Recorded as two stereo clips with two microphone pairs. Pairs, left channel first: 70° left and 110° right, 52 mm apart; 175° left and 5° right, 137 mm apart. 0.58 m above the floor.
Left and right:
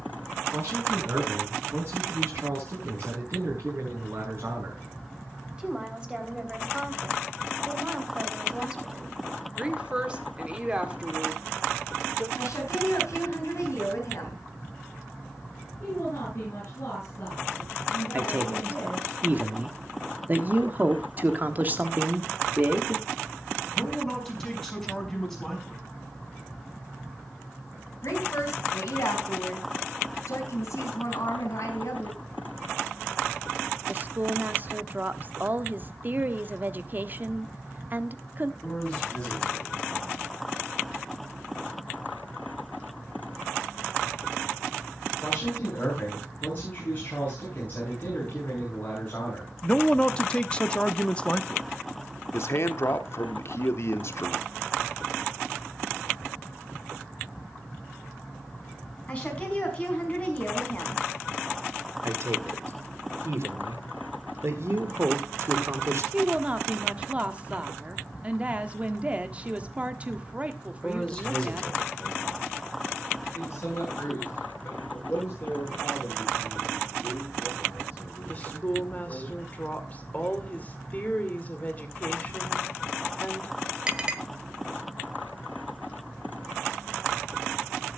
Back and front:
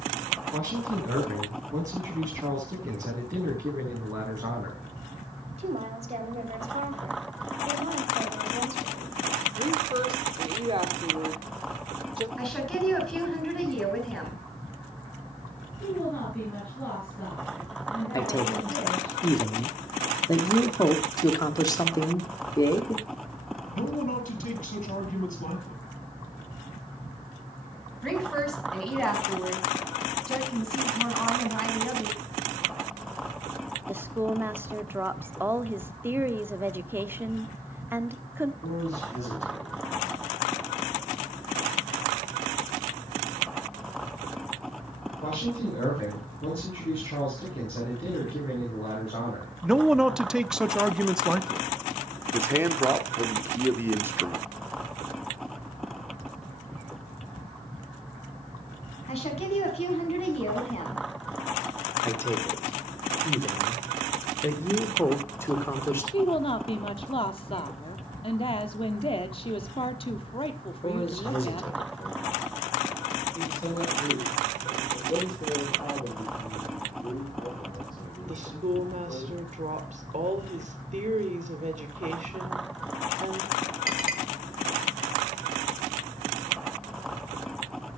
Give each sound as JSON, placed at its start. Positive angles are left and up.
{"t": 0.5, "sound": "a man speaking", "azimuth_deg": -70, "distance_m": 5.5}
{"t": 5.6, "sound": "a woman speaking", "azimuth_deg": -40, "distance_m": 3.5}
{"t": 9.6, "sound": "a woman speaking", "azimuth_deg": -45, "distance_m": 1.9}
{"t": 12.4, "sound": "a woman speaking", "azimuth_deg": 95, "distance_m": 7.5}
{"t": 15.8, "sound": "a woman speaking", "azimuth_deg": 95, "distance_m": 8.5}
{"t": 18.1, "sound": "a man speaking", "azimuth_deg": -140, "distance_m": 1.4}
{"t": 23.7, "sound": "a man speaking", "azimuth_deg": 150, "distance_m": 5.5}
{"t": 28.0, "sound": "a woman speaking", "azimuth_deg": 90, "distance_m": 4.5}
{"t": 33.9, "sound": "a woman speaking", "azimuth_deg": -75, "distance_m": 0.8}
{"t": 38.6, "sound": "a man speaking", "azimuth_deg": 135, "distance_m": 8.5}
{"t": 45.2, "sound": "a man speaking", "azimuth_deg": 125, "distance_m": 8.0}
{"t": 49.6, "sound": "a man speaking", "azimuth_deg": 80, "distance_m": 0.6}
{"t": 52.3, "sound": "a man speaking", "azimuth_deg": 70, "distance_m": 1.1}
{"t": 59.1, "sound": "a woman speaking", "azimuth_deg": 135, "distance_m": 4.5}
{"t": 62.0, "sound": "a man speaking", "azimuth_deg": -115, "distance_m": 2.0}
{"t": 66.1, "sound": "a woman speaking", "azimuth_deg": -160, "distance_m": 1.2}
{"t": 70.8, "sound": "a man speaking", "azimuth_deg": 140, "distance_m": 2.5}
{"t": 73.3, "sound": "a man speaking", "azimuth_deg": 110, "distance_m": 7.5}
{"t": 74.9, "sound": "a man speaking", "azimuth_deg": 115, "distance_m": 10.0}
{"t": 78.3, "sound": "a woman speaking", "azimuth_deg": 15, "distance_m": 2.0}
{"t": 83.9, "sound": "a clink", "azimuth_deg": 180, "distance_m": 1.6}